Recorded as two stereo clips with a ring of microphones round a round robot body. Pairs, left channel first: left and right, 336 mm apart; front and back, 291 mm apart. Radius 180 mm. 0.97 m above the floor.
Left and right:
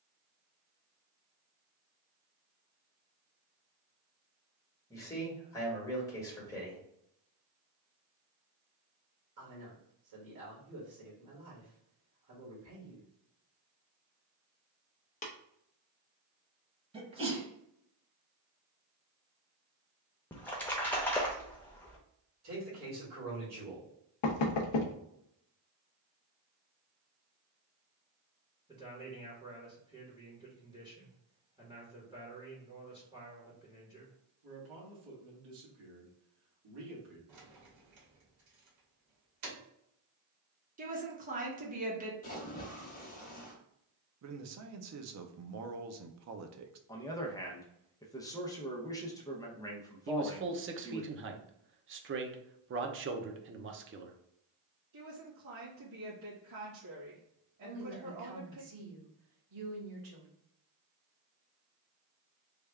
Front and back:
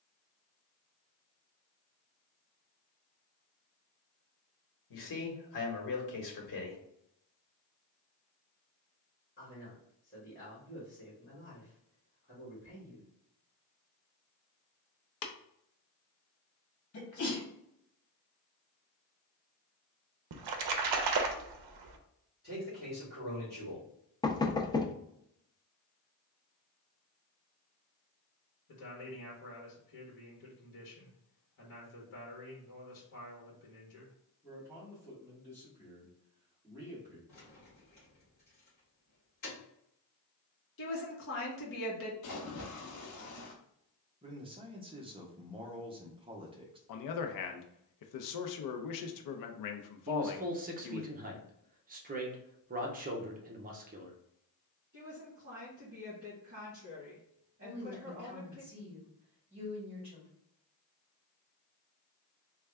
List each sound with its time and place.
4.9 s a man speaking: 10° left, 1.2 m
9.4 s a man speaking: 75° right, 1.7 m
15.2 s tapping: 20° left, 0.6 m
16.9 s a sneeze: 20° right, 1.4 m
20.3 s a splash: 175° left, 0.5 m
22.4 s a man speaking: 80° right, 2.0 m
24.2 s knocking: 80° left, 0.5 m
28.7 s a man speaking: 10° right, 1.0 m
34.4 s a man speaking: 85° right, 1.6 m
37.3 s keys jangling: 65° right, 1.5 m
40.8 s a woman speaking: 30° right, 1.1 m
42.2 s a splash: 25° left, 0.9 m
44.2 s a man speaking: 110° right, 0.6 m
46.9 s a man speaking: 10° left, 0.6 m
50.1 s a man speaking: 130° right, 0.6 m
54.9 s a woman speaking: 125° right, 1.6 m
57.6 s a woman speaking: 110° right, 1.6 m